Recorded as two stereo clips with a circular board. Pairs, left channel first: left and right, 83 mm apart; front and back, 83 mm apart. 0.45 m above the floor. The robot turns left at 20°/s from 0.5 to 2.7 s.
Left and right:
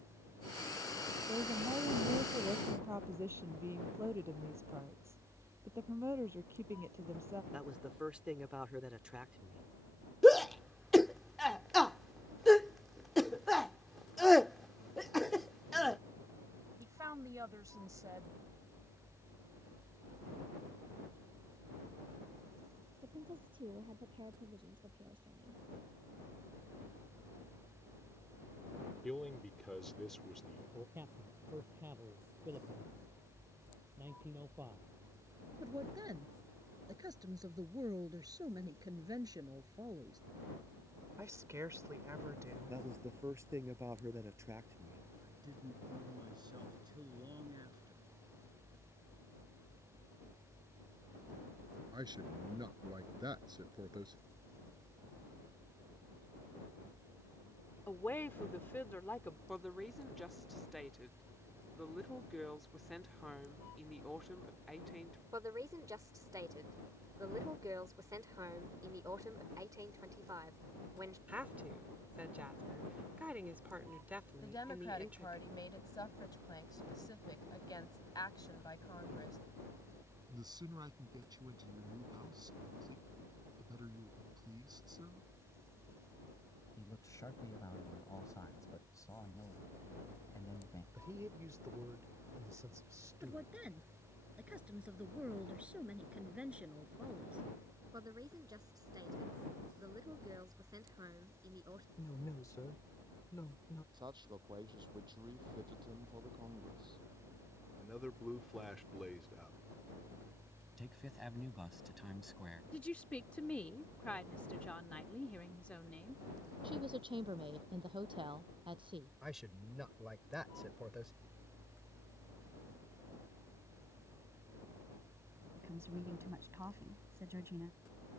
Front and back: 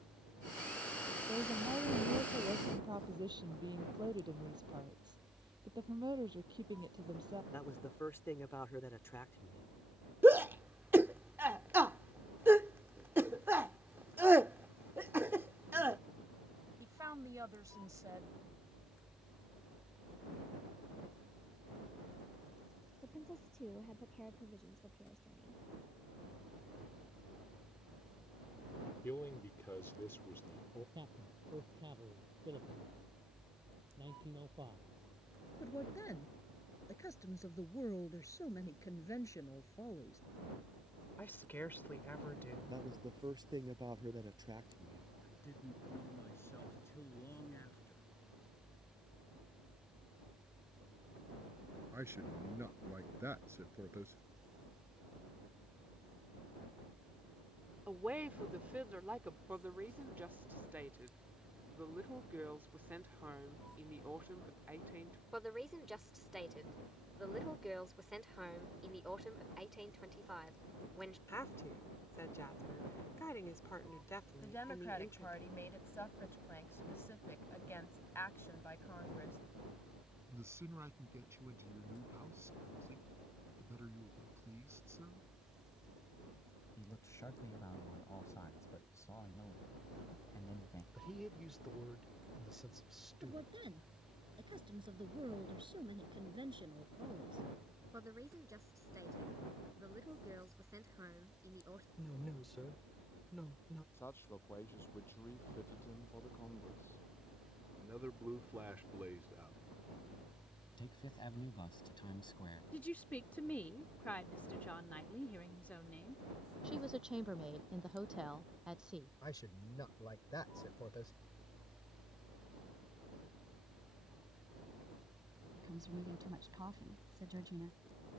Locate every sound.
1.3 s a woman speaking: 120° right; by 7.4 s 150° right
7.5 s a man speaking: 25° right
10.2 s a shout: straight behind
16.8 s a woman speaking: 135° right
23.0 s a woman speaking: 85° right
29.0 s a man speaking: 10° left
30.9 s a man speaking: 150° right
35.6 s a woman speaking: 50° right
41.2 s a woman speaking: 55° right
42.7 s a man speaking: 145° right
45.2 s a man speaking: 60° right
51.9 s a man speaking: 120° right
57.9 s a woman speaking: 125° left
59.5 s a woman speaking: 175° right
65.3 s a woman speaking: 95° right
71.3 s a woman speaking: 30° right
74.4 s a woman speaking: 60° left
80.3 s a man speaking: 125° right
86.8 s a man speaking: 50° left
90.9 s a man speaking: 95° right
93.2 s a woman speaking: 165° right
97.9 s a woman speaking: 130° right
102.0 s a man speaking: 90° left
103.9 s a man speaking: 60° right
107.8 s a man speaking: 175° right
110.8 s a man speaking: 5° right
112.7 s a woman speaking: 40° left
116.6 s a woman speaking: 100° right
119.2 s a man speaking: 5° right
125.5 s a woman speaking: 145° right